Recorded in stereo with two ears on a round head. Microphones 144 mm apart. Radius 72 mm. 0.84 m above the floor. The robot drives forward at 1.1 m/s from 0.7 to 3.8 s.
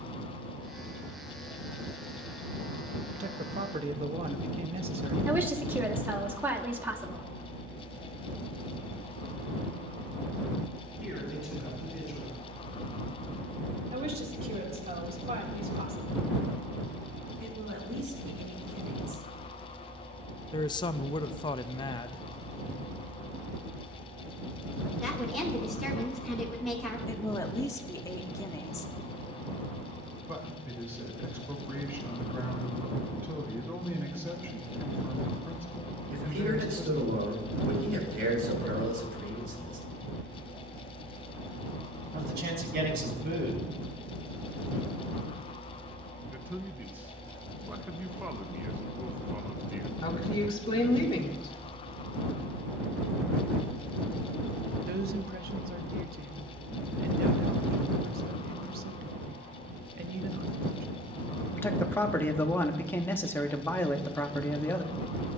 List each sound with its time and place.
3.1 s a man speaking: 45° right (ahead or behind), 1.0 m; by 5.2 s 35° right (ahead or behind), 1.1 m
5.2 s a woman speaking: 15° right (ahead or behind), 1.7 m
11.0 s a man speaking: 5° right (ahead or behind), 8.5 m
13.9 s a woman speaking: 40° right (ahead or behind), 3.5 m
17.4 s a woman speaking: 85° right, 7.5 m
20.5 s a man speaking: 30° left (ahead or behind), 0.5 m
25.0 s a woman speaking: centre (ahead or behind), 2.5 m
27.1 s a woman speaking: 20° left (ahead or behind), 1.1 m
30.3 s a man speaking: 15° right (ahead or behind), 4 m
36.1 s a man speaking: 60° right (ahead or behind), 6 m
42.1 s a man speaking: 65° right (ahead or behind), 6.5 m
46.3 s a man speaking: 10° right (ahead or behind), 0.9 m
50.0 s a woman speaking: 35° left (ahead or behind), 2.5 m
54.9 s a woman speaking: 60° right (ahead or behind), 1.0 m
61.6 s a man speaking: 15° left (ahead or behind), 1.2 m